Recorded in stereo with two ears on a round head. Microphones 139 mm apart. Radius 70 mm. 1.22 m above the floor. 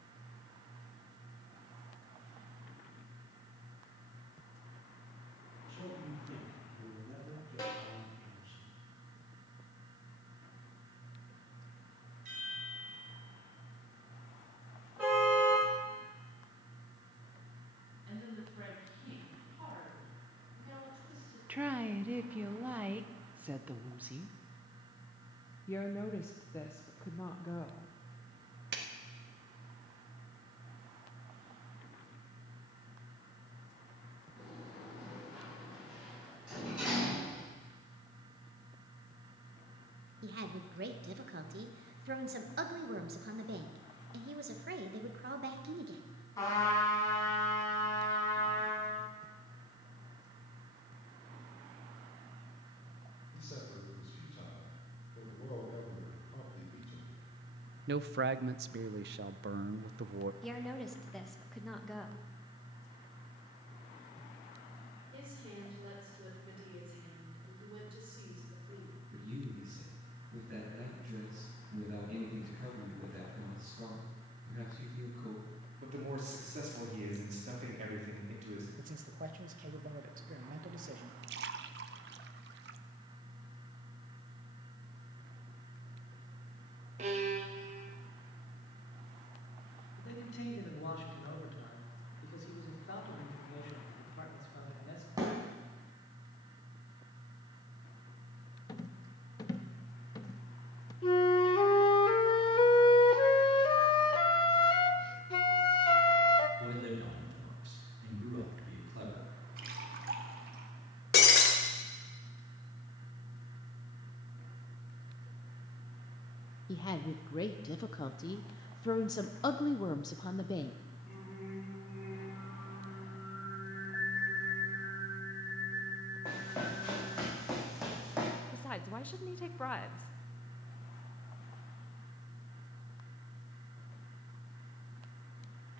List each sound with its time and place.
5.7 s a man speaking: 25° right (ahead or behind), 9 m
7.6 s a snare drum: 25° left (ahead or behind), 5 m
12.2 s a chime: 55° right (ahead or behind), 8.5 m
15.0 s a car horn: 10° right (ahead or behind), 9 m
18.1 s a woman speaking: 35° right (ahead or behind), 8.5 m
21.5 s a woman speaking: 10° right (ahead or behind), 0.8 m
25.7 s a woman speaking: 15° left (ahead or behind), 0.8 m
28.7 s a clap: 85° right, 1.6 m
34.4 s a sliding door: 5° right (ahead or behind), 9 m
40.2 s a woman speaking: 70° right (ahead or behind), 1.4 m
46.4 s a trumpet: 20° left (ahead or behind), 3.5 m
53.3 s a man speaking: 35° left (ahead or behind), 4.5 m
57.9 s a man speaking: 75° right (ahead or behind), 0.6 m
60.4 s a woman speaking: centre (ahead or behind), 1.4 m
65.1 s a woman speaking: 35° right (ahead or behind), 5.5 m
69.1 s a man speaking: 55° right (ahead or behind), 7.5 m
75.8 s a man speaking: 50° right (ahead or behind), 3.5 m
78.8 s a man speaking: 55° right (ahead or behind), 1.2 m
81.2 s a splash: 75° right (ahead or behind), 0.6 m
87.0 s a violin: 45° right (ahead or behind), 1.2 m
90.0 s a man speaking: 80° left, 3.5 m
95.2 s a thud: 25° right (ahead or behind), 3.5 m
98.7 s a rattle: 25° left (ahead or behind), 0.7 m
101.0 s a flute: 30° left (ahead or behind), 0.7 m
106.6 s a man speaking: 85° right, 3 m
109.6 s a splash: 65° right (ahead or behind), 1.4 m
111.1 s breaking glass: 70° left (ahead or behind), 2 m
116.7 s a woman speaking: 25° left (ahead or behind), 0.6 m
121.1 s singing: centre (ahead or behind), 8 m
126.2 s running footsteps: 15° left (ahead or behind), 5.5 m; by 128.3 s 10° right (ahead or behind), 4 m
128.5 s a woman speaking: 10° left (ahead or behind), 0.7 m